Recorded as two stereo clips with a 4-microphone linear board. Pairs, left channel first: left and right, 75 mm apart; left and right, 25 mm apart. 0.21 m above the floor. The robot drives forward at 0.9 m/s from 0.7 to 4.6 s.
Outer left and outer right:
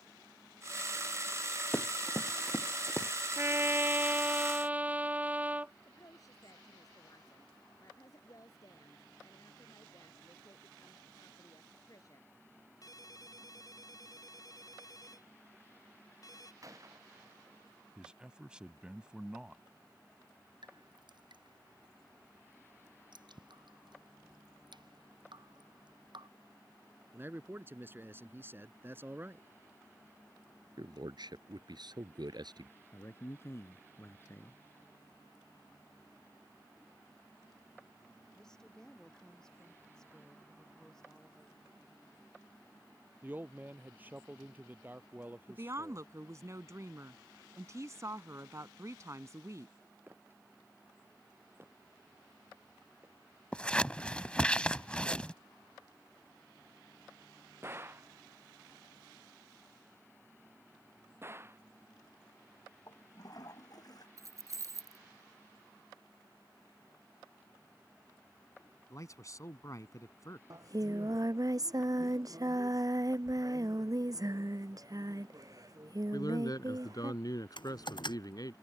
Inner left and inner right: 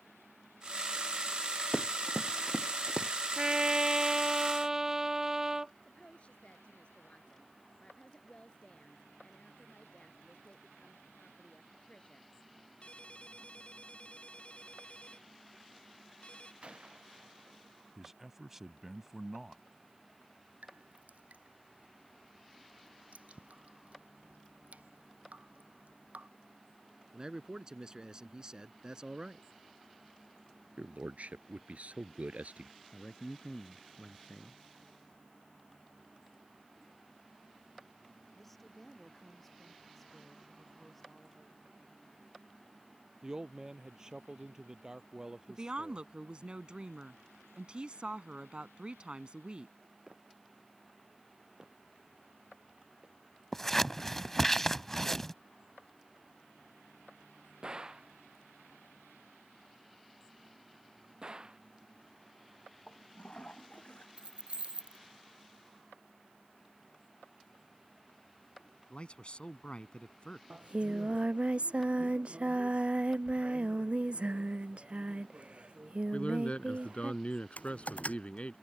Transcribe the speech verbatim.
His efforts had been for naught. When I reported to Mister Edison, he said, that's all right. Your lordship would be so good as to... I reckon you can, Lansing. Mister Gamble comes from Pittsburgh, proposed Oliver. The old man had shuffled into the dark well of his The store. Onlooker was no dreamer, and he saw her about three times a week. The lights were so bright that at first... You are my sunshine, my only sunshine. You we learned that as the Dawn Noon Express was leaving eight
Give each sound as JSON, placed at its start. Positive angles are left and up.
{"t": 1.7, "sound": "running footsteps", "side_deg": 25}
{"t": 3.4, "sound": "a trumpet", "side_deg": -35}
{"t": 5.8, "sound": "a woman speaking", "side_deg": 50}
{"t": 12.8, "sound": "a ringtone", "side_deg": 50}
{"t": 16.6, "sound": "a gunshot", "side_deg": -45}
{"t": 17.9, "sound": "a man speaking", "side_deg": -10}
{"t": 20.6, "sound": "dripping", "side_deg": -80}
{"t": 27.1, "sound": "a man speaking", "side_deg": -30}
{"t": 30.8, "sound": "a man speaking", "side_deg": -70}
{"t": 32.9, "sound": "a man speaking", "side_deg": 35}
{"t": 38.3, "sound": "a woman speaking", "side_deg": 5}
{"t": 43.2, "sound": "a man speaking", "side_deg": -25}
{"t": 45.5, "sound": "a woman speaking", "side_deg": -45}
{"t": 50.1, "sound": "footsteps", "side_deg": -30}
{"t": 53.5, "sound": "scissors", "side_deg": 15}
{"t": 57.6, "sound": "a gunshot", "side_deg": -35}
{"t": 62.9, "sound": "a toilet flushing", "side_deg": 55}
{"t": 64.2, "sound": "keys jangling", "side_deg": -45}
{"t": 68.9, "sound": "a man speaking", "side_deg": 45}
{"t": 70.5, "sound": "singing", "side_deg": -50}
{"t": 76.1, "sound": "a man speaking", "side_deg": 55}
{"t": 77.6, "sound": "typing on a keyboard", "side_deg": 85}